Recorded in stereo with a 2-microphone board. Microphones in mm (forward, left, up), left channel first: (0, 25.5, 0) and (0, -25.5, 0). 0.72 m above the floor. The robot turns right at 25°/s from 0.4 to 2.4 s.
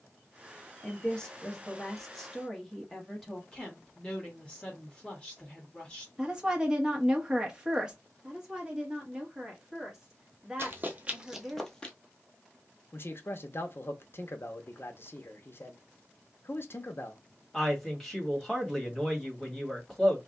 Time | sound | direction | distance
0.8 | a woman speaking | 20° left (ahead or behind) | 1.1 m
3.5 | a woman speaking | 20° left (ahead or behind) | 1.0 m
6.2 | a woman speaking | 15° right (ahead or behind) | 1.0 m
8.2 | a woman speaking | 15° right (ahead or behind) | 1.4 m
10.6 | running footsteps | 45° right (ahead or behind) | 1.0 m
12.9 | a man speaking | 50° left (ahead or behind) | 0.7 m
17.5 | a woman speaking | 5° left (ahead or behind) | 1.5 m